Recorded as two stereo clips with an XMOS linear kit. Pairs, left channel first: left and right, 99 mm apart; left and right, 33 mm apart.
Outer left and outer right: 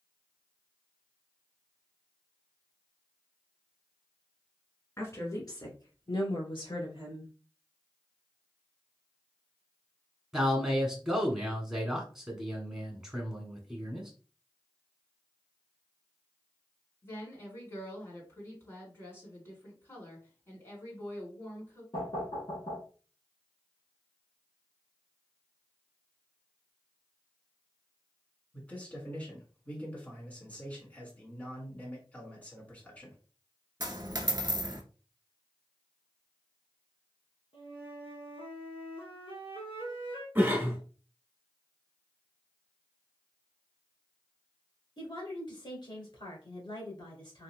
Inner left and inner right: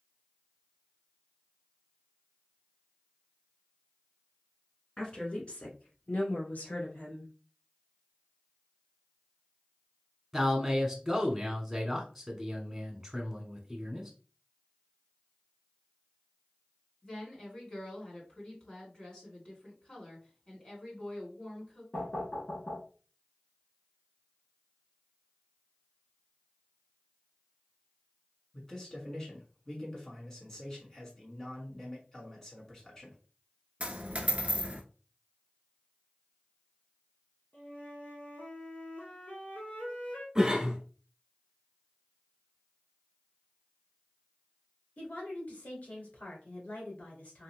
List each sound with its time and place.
5.0 s a woman speaking: 25° left (ahead or behind), 1.5 m; by 7.3 s 70° left (ahead or behind), 3 m
10.3 s a man speaking: 5° right (ahead or behind), 1.2 m
17.0 s a woman speaking: 25° left (ahead or behind), 1.9 m
21.9 s knocking: 65° left (ahead or behind), 2 m
28.5 s a man speaking: 15° left (ahead or behind), 1.6 m
33.8 s a dropped coin: 45° right (ahead or behind), 0.6 m
37.5 s a flute: 70° left (ahead or behind), 1.9 m
40.4 s a cough: 20° right (ahead or behind), 1.1 m
45.0 s a woman speaking: 55° left (ahead or behind), 1.9 m